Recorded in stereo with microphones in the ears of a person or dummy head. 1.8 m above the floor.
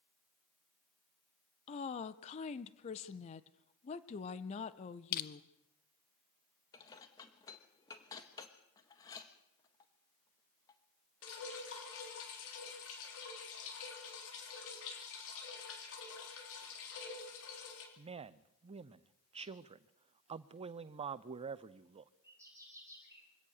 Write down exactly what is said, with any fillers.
Ah, kind personette, what do I not owe you? Men, women, children, a boiling mob wherever you look.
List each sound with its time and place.
1.7 s a woman speaking: 40° left (ahead or behind), 1.1 m
5.1 s crushing: 50° left (ahead or behind), 1.0 m
6.7 s dishes clattering: 25° left (ahead or behind), 1.6 m
11.2 s dripping: 80° left, 3.5 m
18.0 s a man speaking: 35° right (ahead or behind), 0.7 m
22.2 s a bird: 15° right (ahead or behind), 4 m